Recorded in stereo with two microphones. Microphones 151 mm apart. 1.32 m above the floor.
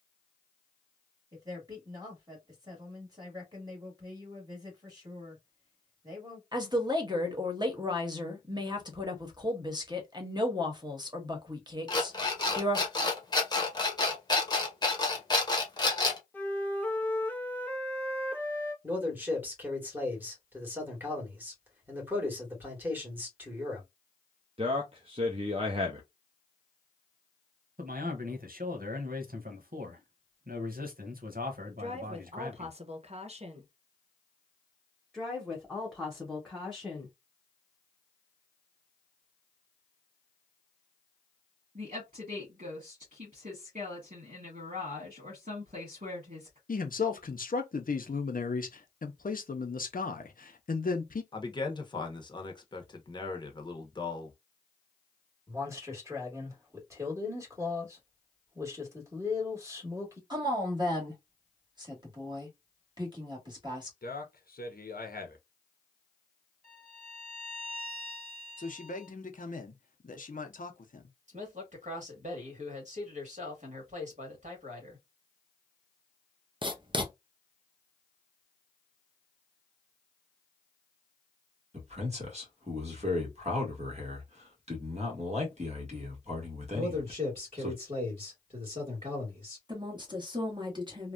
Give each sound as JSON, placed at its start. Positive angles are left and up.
{"t": 1.3, "sound": "a woman speaking", "side_deg": -25, "distance_m": 1.7}
{"t": 6.5, "sound": "a woman speaking", "side_deg": -30, "distance_m": 1.0}
{"t": 11.9, "sound": "an alarm clock", "side_deg": 30, "distance_m": 0.9}
{"t": 16.3, "sound": "a flute", "side_deg": 10, "distance_m": 0.7}
{"t": 18.8, "sound": "a man speaking", "side_deg": -15, "distance_m": 1.7}
{"t": 24.6, "sound": "a man speaking", "side_deg": -40, "distance_m": 0.7}
{"t": 27.8, "sound": "a man speaking", "side_deg": -75, "distance_m": 1.0}
{"t": 31.8, "sound": "a woman speaking", "side_deg": -45, "distance_m": 0.8}
{"t": 35.1, "sound": "a woman speaking", "side_deg": 0, "distance_m": 1.0}
{"t": 41.8, "sound": "a woman speaking", "side_deg": -65, "distance_m": 1.6}
{"t": 46.7, "sound": "a man speaking", "side_deg": 70, "distance_m": 0.7}
{"t": 51.3, "sound": "a man speaking", "side_deg": 30, "distance_m": 0.9}
{"t": 55.5, "sound": "a man speaking", "side_deg": -20, "distance_m": 1.6}
{"t": 60.3, "sound": "a woman speaking", "side_deg": -30, "distance_m": 1.8}
{"t": 64.0, "sound": "a man speaking", "side_deg": 85, "distance_m": 0.8}
{"t": 66.6, "sound": "a violin", "side_deg": -5, "distance_m": 1.8}
{"t": 68.6, "sound": "a man speaking", "side_deg": 60, "distance_m": 0.8}
{"t": 71.3, "sound": "a man speaking", "side_deg": -55, "distance_m": 1.7}
{"t": 76.6, "sound": "writing", "side_deg": -35, "distance_m": 0.6}
{"t": 81.7, "sound": "a man speaking", "side_deg": -45, "distance_m": 1.5}
{"t": 86.7, "sound": "a man speaking", "side_deg": -50, "distance_m": 1.6}
{"t": 89.7, "sound": "a woman speaking", "side_deg": -30, "distance_m": 1.5}